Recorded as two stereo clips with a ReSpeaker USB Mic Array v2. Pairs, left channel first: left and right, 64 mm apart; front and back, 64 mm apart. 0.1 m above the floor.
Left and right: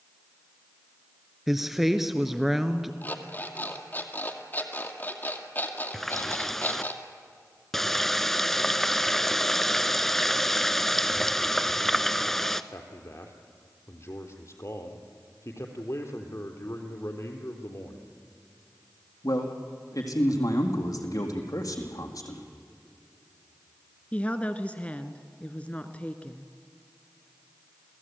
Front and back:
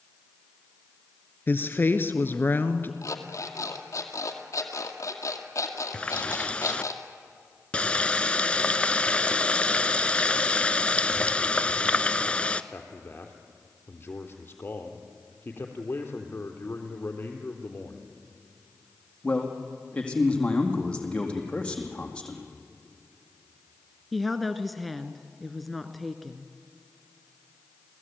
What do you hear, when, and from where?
1.5 s a woman speaking: 5° right, 1.4 m
3.0 s an alarm clock: 35° left, 2 m
5.9 s a running tap: 15° left, 0.8 m
12.7 s a man speaking: 55° left, 3 m
19.2 s a man speaking: 75° left, 4 m
24.1 s a woman speaking: 90° left, 1.1 m